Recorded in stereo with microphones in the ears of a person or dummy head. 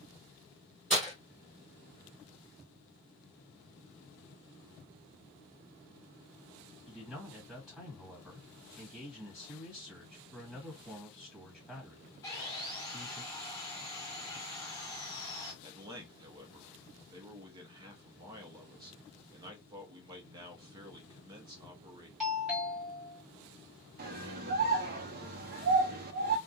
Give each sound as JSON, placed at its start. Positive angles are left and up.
{"t": 0.9, "sound": "breaking glass", "side_deg": 0, "distance_m": 1.6}
{"t": 6.9, "sound": "a man speaking", "side_deg": -5, "distance_m": 1.5}
{"t": 12.2, "sound": "sawing", "side_deg": 20, "distance_m": 1.1}
{"t": 15.6, "sound": "a man speaking", "side_deg": -25, "distance_m": 0.6}
{"t": 22.2, "sound": "a doorbell", "side_deg": -5, "distance_m": 1.5}
{"t": 24.0, "sound": "a scream", "side_deg": -50, "distance_m": 0.5}